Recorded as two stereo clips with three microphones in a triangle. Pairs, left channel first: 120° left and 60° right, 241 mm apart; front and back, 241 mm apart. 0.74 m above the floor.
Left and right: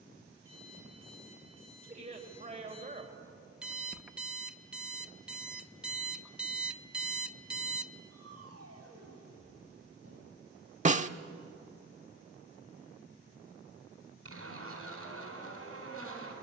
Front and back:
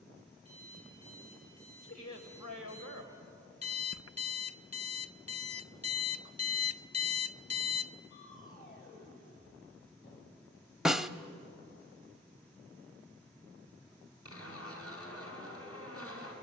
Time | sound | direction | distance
0.5 | an alarm clock | 20° left | 8.5 m
1.8 | a woman speaking | 5° left | 3 m
3.6 | an alarm clock | 25° left | 0.6 m
8.1 | crushing | 35° right | 6.5 m
10.8 | a snare drum | 95° right | 0.6 m
14.2 | a zipper | 30° right | 4.5 m